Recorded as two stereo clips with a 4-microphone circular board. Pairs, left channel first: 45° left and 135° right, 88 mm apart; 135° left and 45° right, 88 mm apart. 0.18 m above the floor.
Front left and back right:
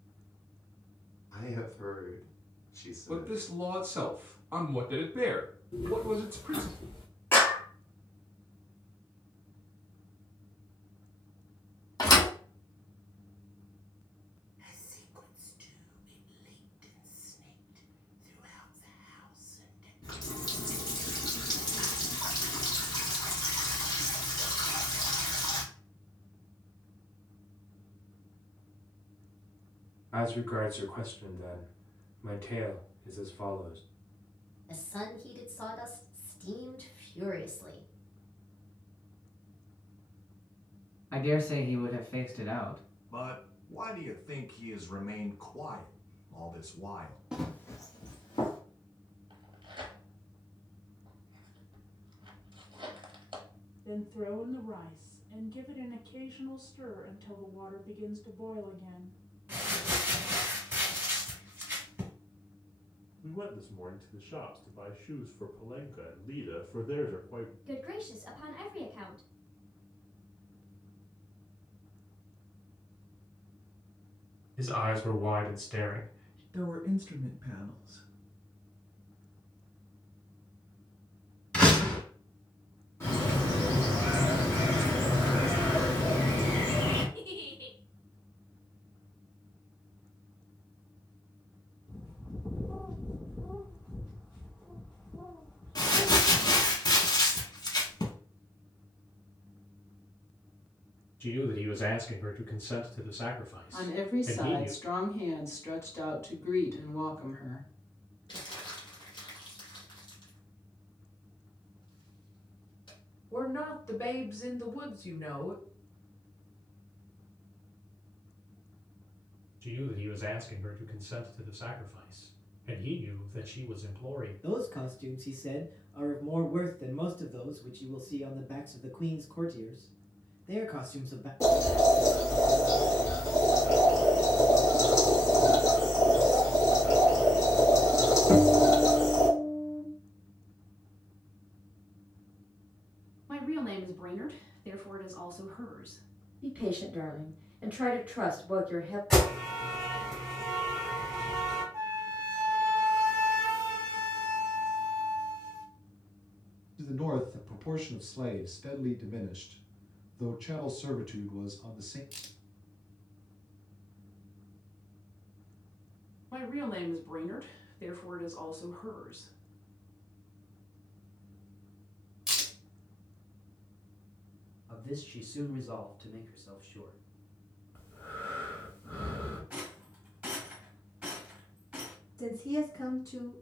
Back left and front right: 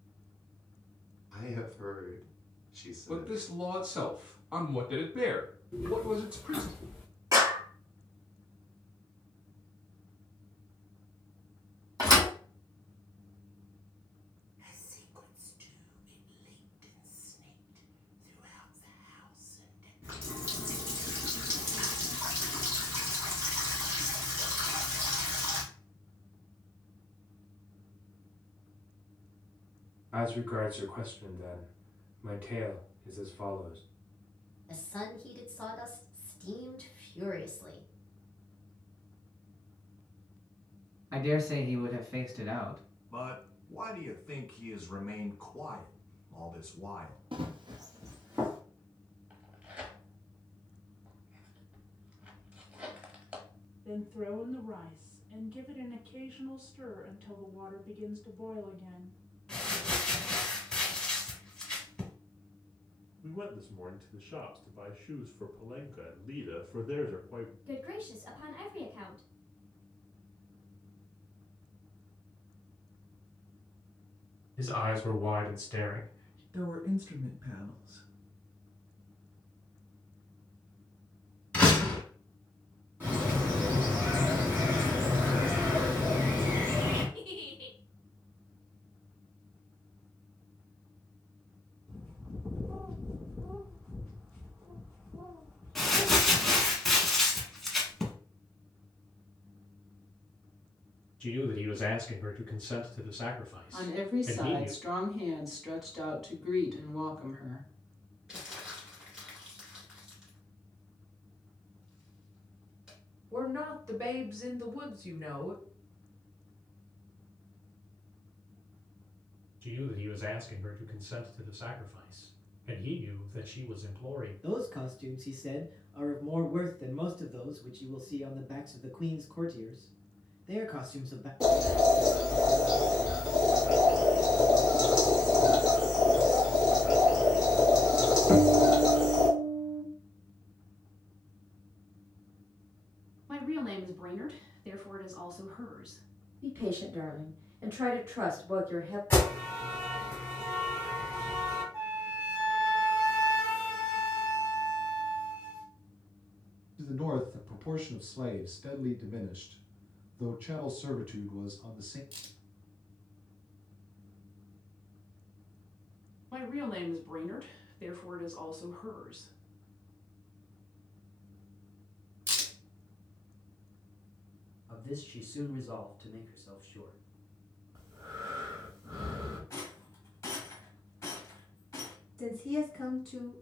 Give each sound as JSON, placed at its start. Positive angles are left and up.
{"t": 1.3, "sound": "a man speaking", "azimuth_deg": 45, "distance_m": 1.4}
{"t": 3.1, "sound": "a man speaking", "azimuth_deg": -105, "distance_m": 1.3}
{"t": 5.7, "sound": "footsteps", "azimuth_deg": 55, "distance_m": 1.0}
{"t": 7.3, "sound": "a clap", "azimuth_deg": -15, "distance_m": 1.7}
{"t": 12.0, "sound": "a thud", "azimuth_deg": 5, "distance_m": 1.9}
{"t": 14.6, "sound": "whispering", "azimuth_deg": -75, "distance_m": 1.6}
{"t": 20.0, "sound": "a running tap", "azimuth_deg": 15, "distance_m": 1.4}
{"t": 30.1, "sound": "a man speaking", "azimuth_deg": 15, "distance_m": 1.6}
{"t": 34.7, "sound": "a woman speaking", "azimuth_deg": 80, "distance_m": 1.1}
{"t": 41.1, "sound": "a man speaking", "azimuth_deg": -5, "distance_m": 2.0}
{"t": 43.1, "sound": "a man speaking", "azimuth_deg": 60, "distance_m": 1.9}
{"t": 47.3, "sound": "running footsteps", "azimuth_deg": -55, "distance_m": 0.5}
{"t": 49.3, "sound": "tearing paper", "azimuth_deg": -115, "distance_m": 0.8}
{"t": 53.9, "sound": "a woman speaking", "azimuth_deg": 30, "distance_m": 1.8}
{"t": 59.5, "sound": "crumpling", "azimuth_deg": -150, "distance_m": 1.0}
{"t": 63.2, "sound": "a man speaking", "azimuth_deg": 45, "distance_m": 1.9}
{"t": 67.7, "sound": "a woman speaking", "azimuth_deg": -75, "distance_m": 1.3}
{"t": 74.6, "sound": "a man speaking", "azimuth_deg": 140, "distance_m": 1.4}
{"t": 76.5, "sound": "a woman speaking", "azimuth_deg": -100, "distance_m": 1.6}
{"t": 81.5, "sound": "a door slam", "azimuth_deg": 95, "distance_m": 1.1}
{"t": 83.0, "sound": "a bird", "azimuth_deg": 10, "distance_m": 1.7}
{"t": 87.1, "sound": "a giggle", "azimuth_deg": 60, "distance_m": 1.2}
{"t": 91.9, "sound": "a bird", "azimuth_deg": 50, "distance_m": 1.8}
{"t": 95.8, "sound": "crumpling", "azimuth_deg": 50, "distance_m": 0.8}
{"t": 101.2, "sound": "a man speaking", "azimuth_deg": 70, "distance_m": 1.5}
{"t": 103.7, "sound": "a woman speaking", "azimuth_deg": 40, "distance_m": 1.5}
{"t": 108.3, "sound": "crumpling", "azimuth_deg": 40, "distance_m": 1.6}
{"t": 113.3, "sound": "a woman speaking", "azimuth_deg": 0, "distance_m": 1.8}
{"t": 119.6, "sound": "a man speaking", "azimuth_deg": -95, "distance_m": 1.3}
{"t": 124.4, "sound": "a man speaking", "azimuth_deg": 25, "distance_m": 1.1}
{"t": 131.4, "sound": "boiling", "azimuth_deg": 30, "distance_m": 1.7}
{"t": 138.3, "sound": "a guitar", "azimuth_deg": 40, "distance_m": 1.2}
{"t": 143.3, "sound": "a woman speaking", "azimuth_deg": 25, "distance_m": 1.6}
{"t": 146.4, "sound": "a woman speaking", "azimuth_deg": -80, "distance_m": 1.2}
{"t": 149.1, "sound": "an alarm", "azimuth_deg": 130, "distance_m": 1.4}
{"t": 151.7, "sound": "a flute", "azimuth_deg": -100, "distance_m": 1.1}
{"t": 156.8, "sound": "a man speaking", "azimuth_deg": -55, "distance_m": 1.0}
{"t": 162.1, "sound": "a crack", "azimuth_deg": -45, "distance_m": 0.8}
{"t": 166.3, "sound": "a woman speaking", "azimuth_deg": 70, "distance_m": 1.2}
{"t": 172.3, "sound": "a crack", "azimuth_deg": -55, "distance_m": 1.5}
{"t": 174.7, "sound": "a man speaking", "azimuth_deg": 100, "distance_m": 1.2}
{"t": 177.8, "sound": "breathing", "azimuth_deg": -10, "distance_m": 1.2}
{"t": 179.5, "sound": "a rattle", "azimuth_deg": 160, "distance_m": 1.4}
{"t": 182.2, "sound": "a woman speaking", "azimuth_deg": 50, "distance_m": 1.7}